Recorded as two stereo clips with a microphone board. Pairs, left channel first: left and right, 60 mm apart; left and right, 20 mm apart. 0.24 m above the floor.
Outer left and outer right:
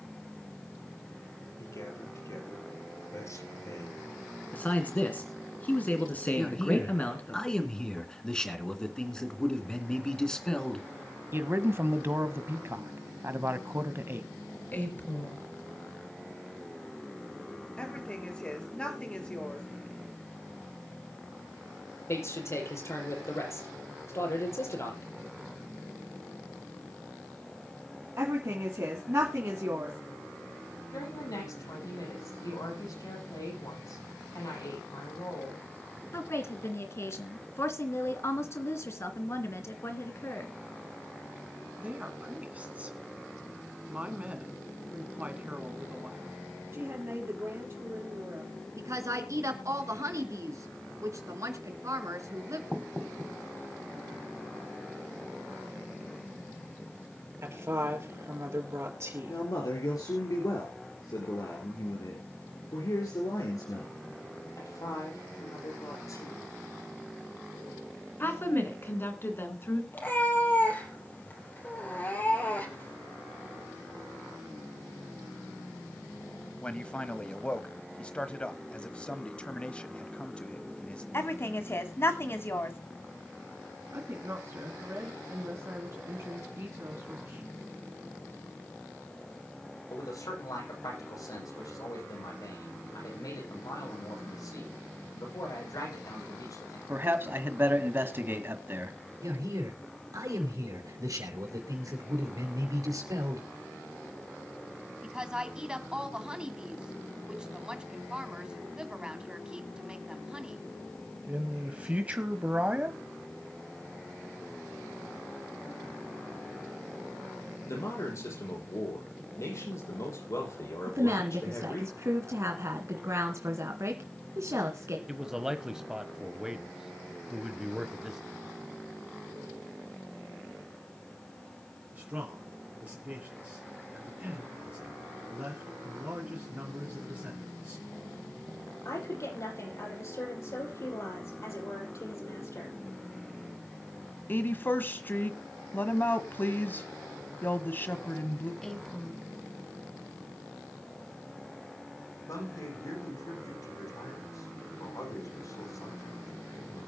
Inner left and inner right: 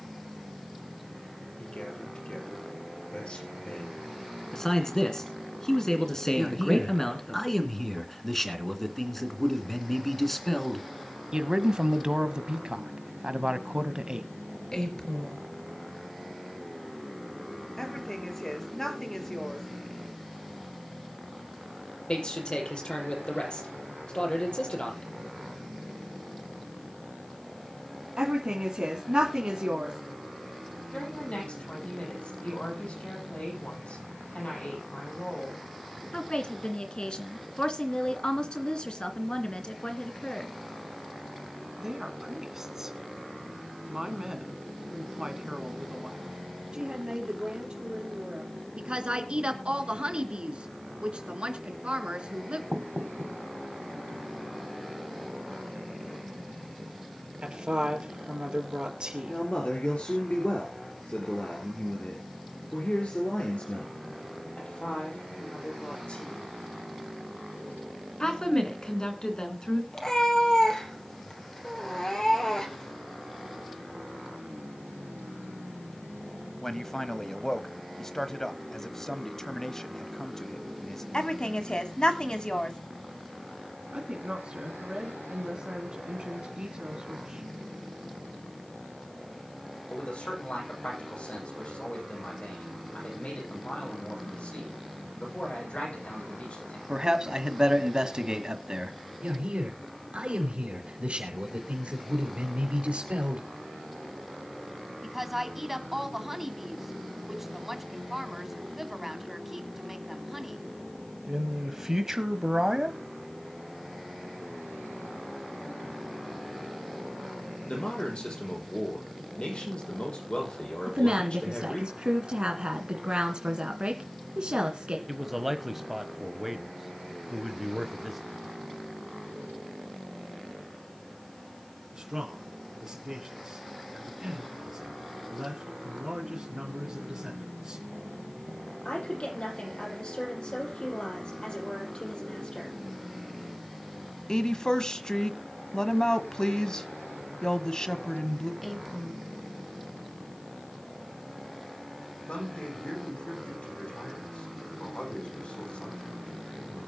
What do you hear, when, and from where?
1.6 s a man speaking: 55° left (ahead or behind), 5 m
4.5 s a man speaking: 25° left (ahead or behind), 2.5 m
6.4 s a man speaking: 10° left (ahead or behind), 2.5 m
11.3 s a man speaking: 40° right (ahead or behind), 1.4 m
14.7 s a woman speaking: 30° left (ahead or behind), 4.5 m
17.8 s a woman speaking: 15° left (ahead or behind), 4.5 m
22.1 s a man speaking: 50° left (ahead or behind), 5.5 m
28.2 s a woman speaking: 50° right (ahead or behind), 2.5 m
30.9 s a woman speaking: 80° left, 9.5 m
36.1 s a woman speaking: 45° left (ahead or behind), 2.5 m
41.8 s a woman speaking: 25° right (ahead or behind), 2.5 m
46.7 s a woman speaking: 35° right (ahead or behind), 5.5 m
48.8 s a woman speaking: 60° right (ahead or behind), 3 m
52.7 s knocking: 10° right (ahead or behind), 1.2 m
57.4 s a woman speaking: 50° right (ahead or behind), 5 m
59.3 s a man speaking: 75° left (ahead or behind), 4 m
64.6 s a woman speaking: 60° left (ahead or behind), 6 m
68.2 s a woman speaking: 40° left (ahead or behind), 3 m
69.9 s a cat meowing: 35° left (ahead or behind), 3.5 m
76.6 s a man speaking: 20° left (ahead or behind), 1.0 m
81.1 s a woman speaking: 45° left (ahead or behind), 2 m
83.9 s a woman speaking: 50° right (ahead or behind), 2.5 m
89.9 s a man speaking: 80° left, 9 m
96.9 s a man speaking: 35° right (ahead or behind), 1.9 m
99.2 s a man speaking: 70° right (ahead or behind), 5 m
105.0 s a woman speaking: 15° right (ahead or behind), 2 m
111.3 s a man speaking: 20° right (ahead or behind), 1.0 m
117.7 s a man speaking: 55° left (ahead or behind), 6.5 m
120.9 s a woman speaking: 50° right (ahead or behind), 2 m
125.1 s a man speaking: 10° right (ahead or behind), 1.0 m
131.9 s a man speaking: 30° right (ahead or behind), 3.5 m
138.8 s a woman speaking: 55° left (ahead or behind), 6.5 m
144.3 s a woman speaking: 35° left (ahead or behind), 1.4 m
148.6 s a woman speaking: 10° left (ahead or behind), 2.5 m
152.3 s a man speaking: 70° left (ahead or behind), 10 m